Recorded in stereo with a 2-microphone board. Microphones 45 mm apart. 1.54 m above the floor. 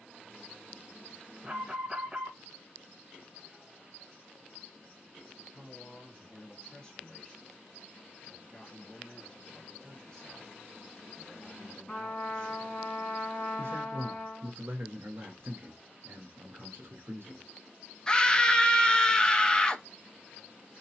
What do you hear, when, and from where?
1.4 s an alarm: 20° right (ahead or behind), 0.9 m
5.4 s a man speaking: 25° left (ahead or behind), 1.3 m
11.9 s a trumpet: 30° left (ahead or behind), 2 m
13.6 s a man speaking: 60° right (ahead or behind), 0.8 m
18.1 s a scream: 20° left (ahead or behind), 0.6 m